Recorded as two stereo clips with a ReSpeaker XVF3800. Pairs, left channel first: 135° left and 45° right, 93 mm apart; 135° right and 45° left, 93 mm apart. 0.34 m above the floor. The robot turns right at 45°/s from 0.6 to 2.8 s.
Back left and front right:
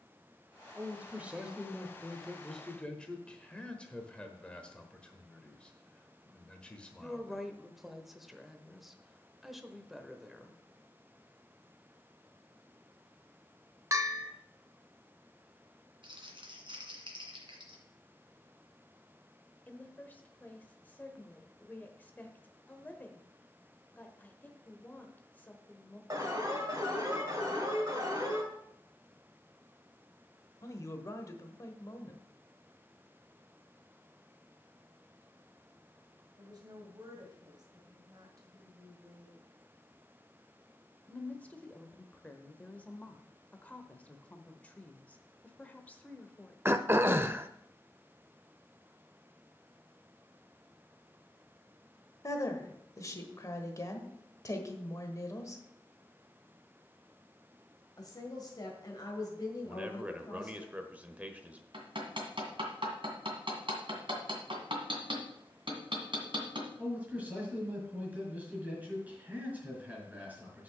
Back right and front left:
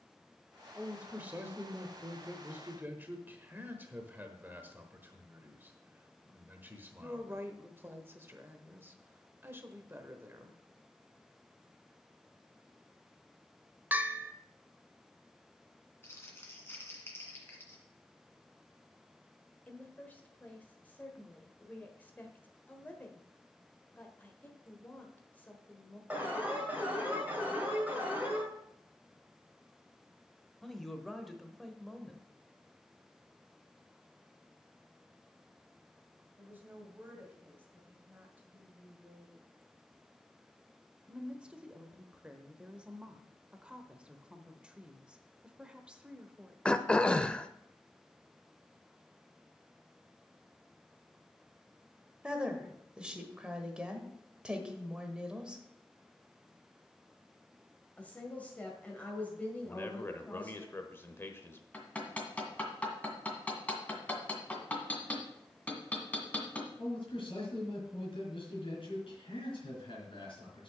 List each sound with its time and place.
0.8 s a man speaking: 20° right, 1.3 m; by 7.4 s 75° left, 1.3 m
7.0 s a woman speaking: 40° left, 0.9 m
13.9 s a bell: 15° right, 0.6 m
16.0 s crumpling: 70° right, 1.9 m
19.7 s a woman speaking: straight behind, 1.2 m
26.1 s an alarm: 20° right, 2 m
30.6 s a man speaking: 140° left, 1.0 m
36.4 s a woman speaking: 20° right, 2 m
41.1 s a woman speaking: 100° left, 0.9 m
46.6 s throat clearing: 70° right, 0.5 m
52.2 s a woman speaking: 120° left, 1.4 m
58.0 s a woman speaking: 155° left, 1.8 m
59.6 s a man speaking: 105° right, 1.0 m
61.7 s hammering: 60° right, 2 m
66.8 s a man speaking: 120° right, 3.5 m